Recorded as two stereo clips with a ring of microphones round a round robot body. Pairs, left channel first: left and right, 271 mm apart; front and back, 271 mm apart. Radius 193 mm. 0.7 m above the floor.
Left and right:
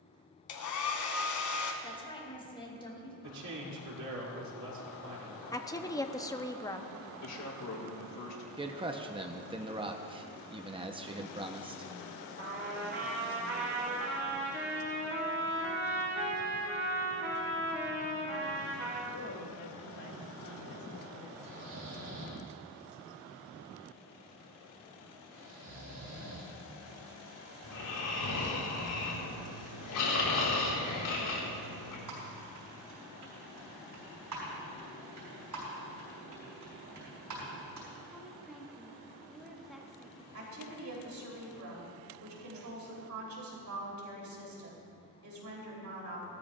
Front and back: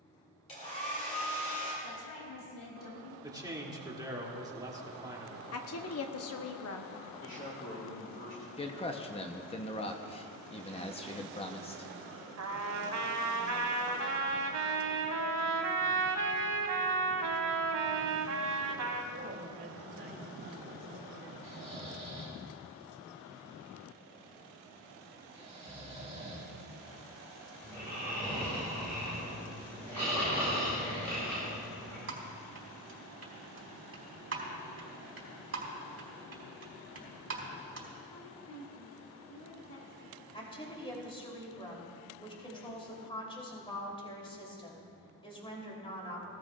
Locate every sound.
0.5 s a hair dryer: 75° left, 1.5 m
1.8 s a woman speaking: 20° left, 4.5 m
3.2 s a man speaking: 105° right, 2.5 m
5.5 s a woman speaking: 15° left, 0.9 m
7.2 s a man speaking: 70° left, 2 m
8.6 s a man speaking: 40° right, 0.8 m
12.4 s a trumpet: 155° right, 1.2 m
19.1 s a woman speaking: 125° left, 2.0 m
21.4 s snoring: 110° right, 4.5 m
27.6 s snoring: 80° left, 4 m
32.1 s typing on a keyboard: 135° right, 4.5 m
38.1 s a woman speaking: straight ahead, 1.3 m
40.3 s a woman speaking: 70° right, 3.5 m